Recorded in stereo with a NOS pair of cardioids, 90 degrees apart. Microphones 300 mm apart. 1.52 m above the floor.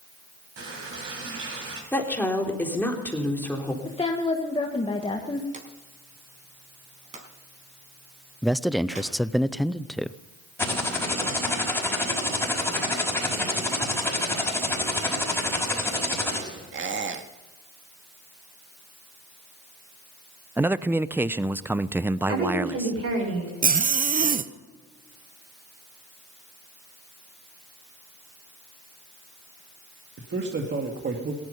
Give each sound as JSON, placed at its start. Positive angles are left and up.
{"t": 0.6, "sound": "a running tap", "azimuth_deg": -50, "distance_m": 6.0}
{"t": 1.9, "sound": "a woman speaking", "azimuth_deg": 5, "distance_m": 4.0}
{"t": 3.8, "sound": "a woman speaking", "azimuth_deg": 20, "distance_m": 1.8}
{"t": 5.5, "sound": "a drawer", "azimuth_deg": -25, "distance_m": 4.5}
{"t": 8.4, "sound": "a man speaking", "azimuth_deg": 0, "distance_m": 0.6}
{"t": 10.6, "sound": "typing on a keyboard", "azimuth_deg": 5, "distance_m": 5.5}
{"t": 16.7, "sound": "a squeak", "azimuth_deg": -40, "distance_m": 1.8}
{"t": 20.6, "sound": "a man speaking", "azimuth_deg": -5, "distance_m": 0.7}
{"t": 22.3, "sound": "a woman speaking", "azimuth_deg": -50, "distance_m": 6.5}
{"t": 23.6, "sound": "a zipper", "azimuth_deg": -25, "distance_m": 0.8}
{"t": 30.2, "sound": "a man speaking", "azimuth_deg": -40, "distance_m": 2.5}